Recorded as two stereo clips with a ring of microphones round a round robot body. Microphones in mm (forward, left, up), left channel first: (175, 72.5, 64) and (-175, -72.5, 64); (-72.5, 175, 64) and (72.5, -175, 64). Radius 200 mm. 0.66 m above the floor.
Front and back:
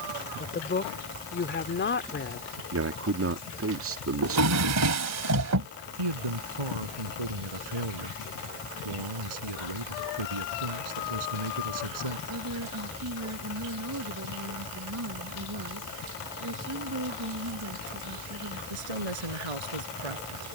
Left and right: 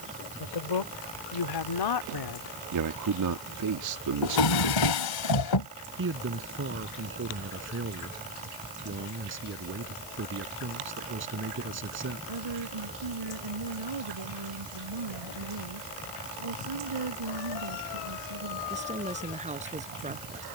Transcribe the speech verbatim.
But the book you have not read. Yet I could not face the mystery. He had been far from hoping it a failure, long as he had waited for the approach that was to make it a success. Other and keener and more knowledgeable man than mine, I was. With some bird beyond that that was evident. The stillness in the house was perfect.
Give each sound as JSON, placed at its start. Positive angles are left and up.
{"t": 0.4, "sound": "a woman speaking", "azimuth_deg": 90}
{"t": 2.7, "sound": "a man speaking", "azimuth_deg": -105}
{"t": 4.2, "sound": "a drawer", "azimuth_deg": 150}
{"t": 6.0, "sound": "a man speaking", "azimuth_deg": -130}
{"t": 12.3, "sound": "a woman speaking", "azimuth_deg": -105}
{"t": 18.7, "sound": "a woman speaking", "azimuth_deg": -140}